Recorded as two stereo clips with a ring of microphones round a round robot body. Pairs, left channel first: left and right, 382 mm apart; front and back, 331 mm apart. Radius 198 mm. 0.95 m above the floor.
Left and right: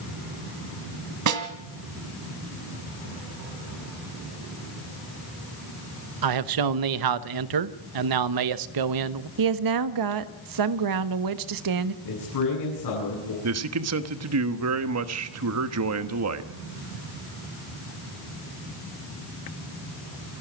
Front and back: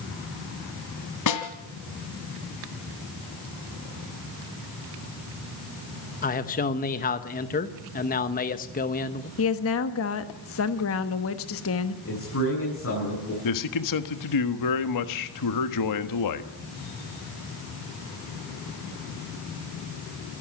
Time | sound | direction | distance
1.3 | a snare drum | 45° right | 1.8 m
6.2 | a man speaking | 65° right | 1.1 m
9.4 | a woman speaking | 55° right | 1.2 m
12.1 | a man speaking | 50° left | 8.5 m
13.4 | a man speaking | 40° right | 1.2 m